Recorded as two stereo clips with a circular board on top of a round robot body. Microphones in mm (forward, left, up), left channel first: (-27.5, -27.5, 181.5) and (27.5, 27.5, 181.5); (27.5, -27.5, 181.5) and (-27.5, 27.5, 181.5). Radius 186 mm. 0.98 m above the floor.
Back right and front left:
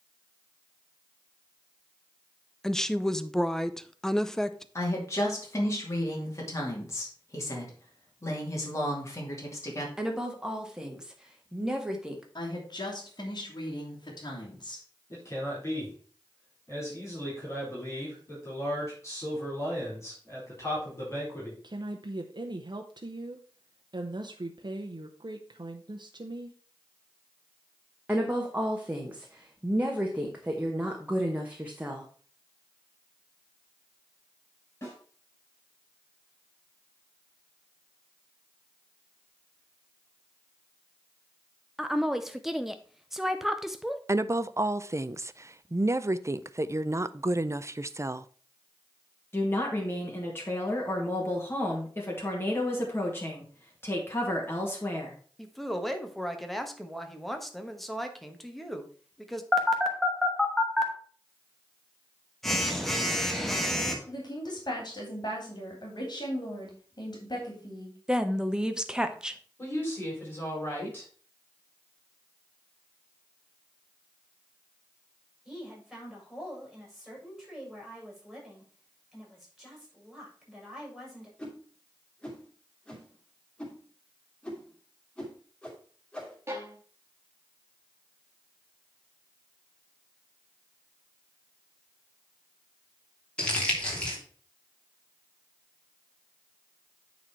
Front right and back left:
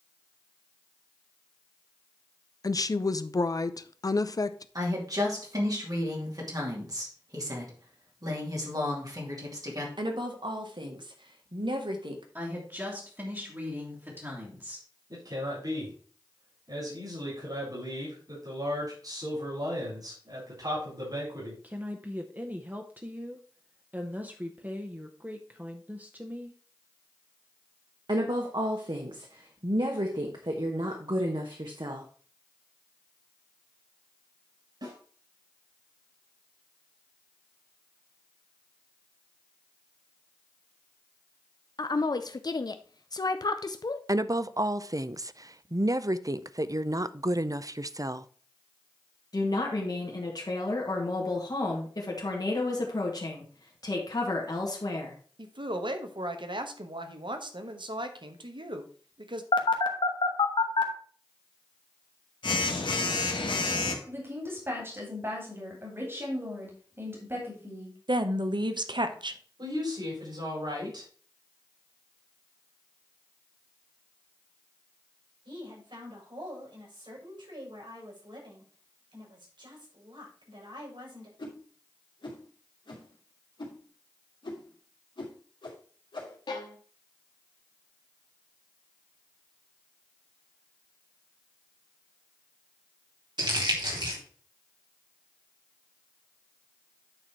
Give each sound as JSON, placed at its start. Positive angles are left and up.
{"t": 2.6, "sound": "a woman speaking", "azimuth_deg": -50, "distance_m": 0.7}
{"t": 4.8, "sound": "a woman speaking", "azimuth_deg": 175, "distance_m": 2.5}
{"t": 10.0, "sound": "a woman speaking", "azimuth_deg": 125, "distance_m": 1.7}
{"t": 12.3, "sound": "a woman speaking", "azimuth_deg": -165, "distance_m": 2.5}
{"t": 15.1, "sound": "a man speaking", "azimuth_deg": 170, "distance_m": 4.5}
{"t": 21.6, "sound": "a woman speaking", "azimuth_deg": 70, "distance_m": 0.9}
{"t": 28.1, "sound": "a woman speaking", "azimuth_deg": 115, "distance_m": 1.2}
{"t": 34.8, "sound": "a snare drum", "azimuth_deg": 160, "distance_m": 5.5}
{"t": 41.8, "sound": "a woman speaking", "azimuth_deg": -40, "distance_m": 0.7}
{"t": 44.1, "sound": "a woman speaking", "azimuth_deg": 95, "distance_m": 0.6}
{"t": 49.3, "sound": "a woman speaking", "azimuth_deg": -75, "distance_m": 2.0}
{"t": 55.4, "sound": "a man speaking", "azimuth_deg": 135, "distance_m": 1.2}
{"t": 59.5, "sound": "a phone buzzing", "azimuth_deg": -50, "distance_m": 1.2}
{"t": 64.1, "sound": "a woman speaking", "azimuth_deg": -170, "distance_m": 3.0}
{"t": 68.1, "sound": "a woman speaking", "azimuth_deg": 125, "distance_m": 1.0}
{"t": 69.6, "sound": "a woman speaking", "azimuth_deg": 160, "distance_m": 5.5}
{"t": 75.5, "sound": "a woman speaking", "azimuth_deg": 135, "distance_m": 5.5}
{"t": 81.4, "sound": "a whoosh", "azimuth_deg": -55, "distance_m": 2.5}
{"t": 86.5, "sound": "a violin", "azimuth_deg": -15, "distance_m": 0.9}
{"t": 93.4, "sound": "crumpling", "azimuth_deg": 150, "distance_m": 3.5}